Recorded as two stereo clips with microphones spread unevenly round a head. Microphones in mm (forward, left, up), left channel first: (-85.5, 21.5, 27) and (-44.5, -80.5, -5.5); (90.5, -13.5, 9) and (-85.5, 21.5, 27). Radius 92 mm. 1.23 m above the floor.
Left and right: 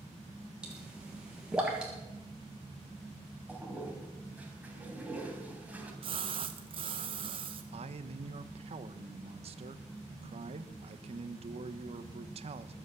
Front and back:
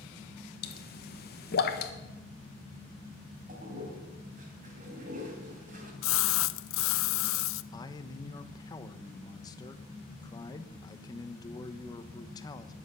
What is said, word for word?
I am in your power, you monster. Pride, I can endure your brutality.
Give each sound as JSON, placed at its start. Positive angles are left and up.
{"t": 0.6, "sound": "a pop", "azimuth_deg": 10, "distance_m": 1.6}
{"t": 3.5, "sound": "a toilet flushing", "azimuth_deg": -150, "distance_m": 3.0}
{"t": 6.0, "sound": "a splash", "azimuth_deg": -10, "distance_m": 0.6}
{"t": 7.7, "sound": "a man speaking", "azimuth_deg": -80, "distance_m": 1.1}